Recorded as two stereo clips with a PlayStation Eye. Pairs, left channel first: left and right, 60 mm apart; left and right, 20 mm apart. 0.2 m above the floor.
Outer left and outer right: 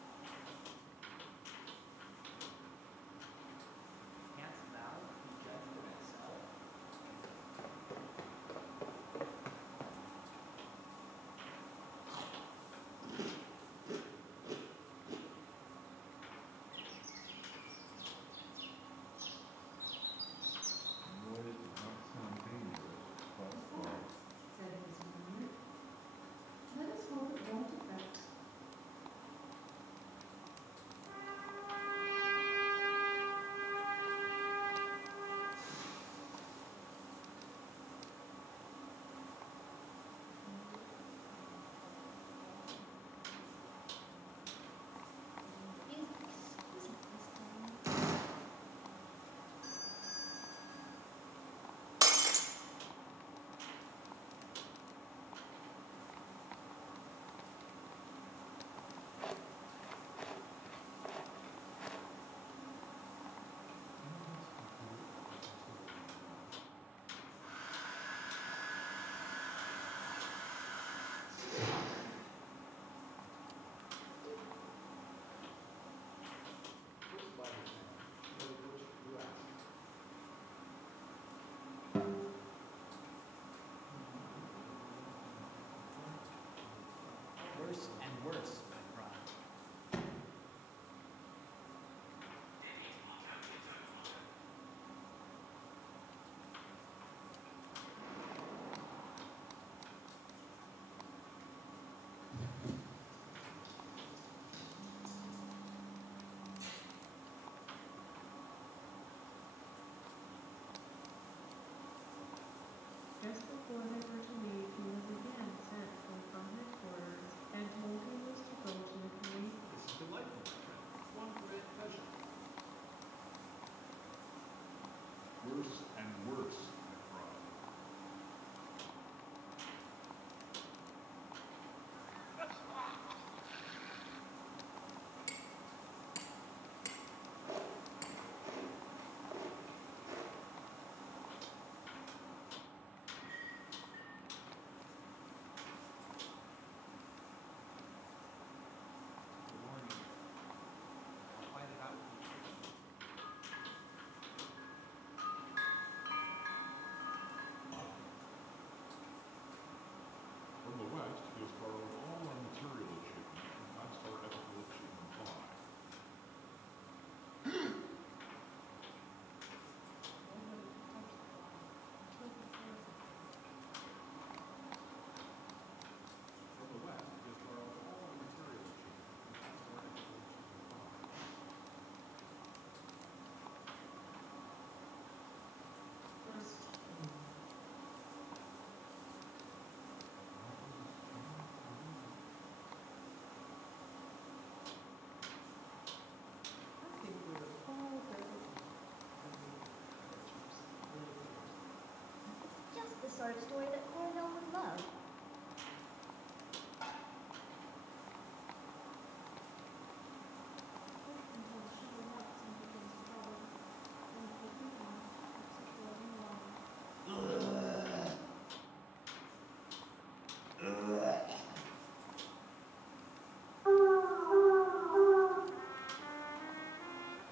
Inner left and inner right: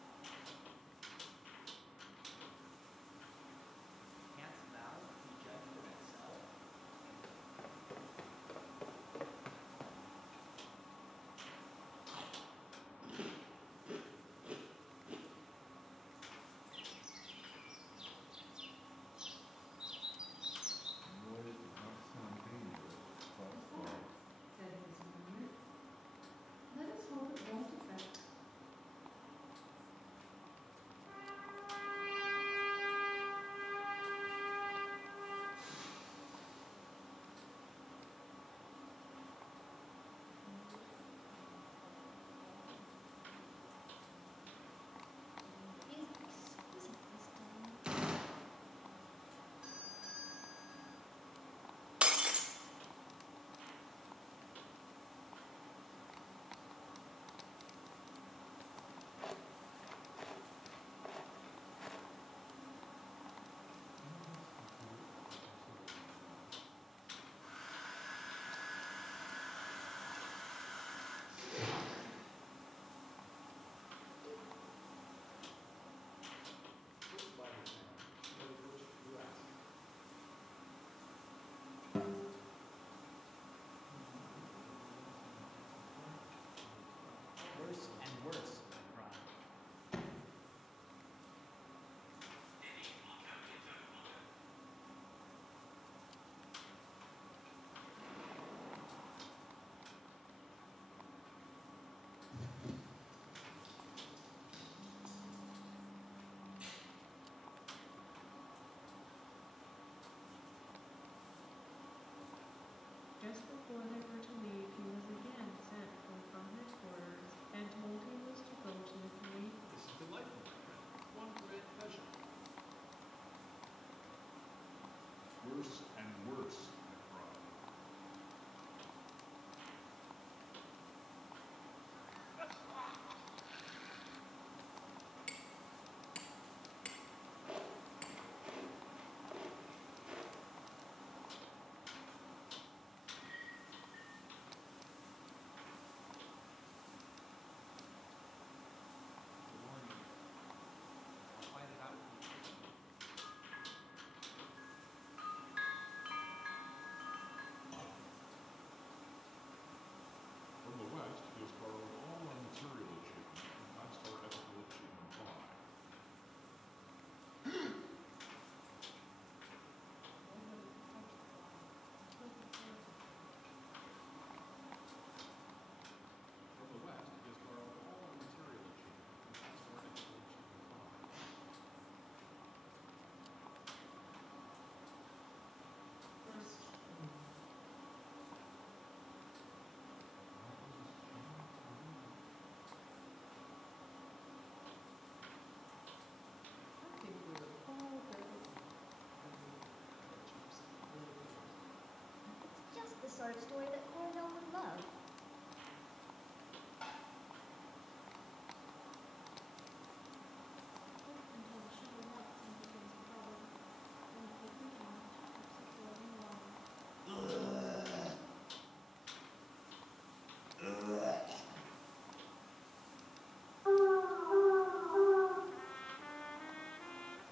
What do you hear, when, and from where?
4.3 s a man speaking: 35° right (ahead or behind), 1.9 m; by 7.1 s 70° right (ahead or behind), 4 m
7.2 s footsteps: 85° left, 2 m; by 10.1 s 30° left (ahead or behind), 1.5 m
12.1 s chewing: 80° right, 1.7 m
16.7 s a bird: 45° right (ahead or behind), 0.8 m
21.1 s a man speaking: 15° left (ahead or behind), 1.3 m
23.5 s a woman speaking: 65° right (ahead or behind), 4 m
28.1 s keys jangling: 25° right (ahead or behind), 1.5 m
31.1 s a trumpet: 80° right, 6.5 m
35.5 s a hiss: 70° right (ahead or behind), 7 m
40.4 s a woman speaking: 75° right (ahead or behind), 5.5 m
45.9 s a woman speaking: 20° left (ahead or behind), 1.5 m
47.8 s a gunshot: 60° right (ahead or behind), 1.4 m
49.6 s a doorbell: 55° right (ahead or behind), 6.5 m
52.0 s breaking glass: 75° right (ahead or behind), 1.1 m
58.8 s a drawer: 15° left (ahead or behind), 0.7 m
64.0 s a man speaking: 10° left (ahead or behind), 1.8 m
67.4 s a hair dryer: 20° left (ahead or behind), 5 m
71.3 s a splash: 70° right (ahead or behind), 4 m
74.2 s a cowbell: 75° left (ahead or behind), 2.5 m
77.1 s a man speaking: 30° left (ahead or behind), 5 m
82.0 s a guitar: 15° left (ahead or behind), 2.0 m
83.9 s a man speaking: 80° right, 6 m
87.6 s a man speaking: 5° right (ahead or behind), 1.4 m
89.9 s a door slam: 15° left (ahead or behind), 1.1 m
92.6 s whispering: 75° right (ahead or behind), 4 m
98.0 s an explosion: 70° right (ahead or behind), 4 m
102.3 s running footsteps: 15° right (ahead or behind), 0.6 m; by 105.8 s 55° right (ahead or behind), 5.5 m
104.8 s a pop: 40° left (ahead or behind), 3.5 m
106.5 s tearing paper: 75° right (ahead or behind), 6 m
113.2 s a woman speaking: 50° left (ahead or behind), 2 m
119.6 s a man speaking: 45° right (ahead or behind), 2 m
125.4 s a man speaking: 25° right (ahead or behind), 1.6 m
131.9 s a cough: 15° left (ahead or behind), 1.2 m
135.3 s hammering: 70° left (ahead or behind), 1.7 m
137.1 s a drawer: 70° right (ahead or behind), 1.6 m
143.1 s a clink: 40° right (ahead or behind), 6 m
149.5 s a man speaking: 35° left (ahead or behind), 1.7 m
153.2 s a bell: 65° right (ahead or behind), 1.6 m
157.7 s a clunk: 35° left (ahead or behind), 1.4 m
160.6 s a man speaking: 30° left (ahead or behind), 1.9 m
167.4 s a gasp: 15° right (ahead or behind), 1.2 m
170.2 s a woman speaking: 20° right (ahead or behind), 1.5 m
176.6 s a man speaking: 45° left (ahead or behind), 1.8 m
181.1 s tearing paper: 40° right (ahead or behind), 5 m
186.2 s a woman speaking: 75° right (ahead or behind), 5.5 m
190.3 s a man speaking: 70° right (ahead or behind), 6 m
196.8 s a woman speaking: 20° right (ahead or behind), 1.3 m
202.4 s a woman speaking: 20° right (ahead or behind), 1.1 m
206.8 s tapping: 65° left (ahead or behind), 3.5 m
211.1 s a woman speaking: 65° left (ahead or behind), 2.5 m
217.1 s a scream: 25° right (ahead or behind), 1.4 m
223.7 s an alarm: 5° right (ahead or behind), 1.2 m
225.5 s a trumpet: 65° left (ahead or behind), 0.7 m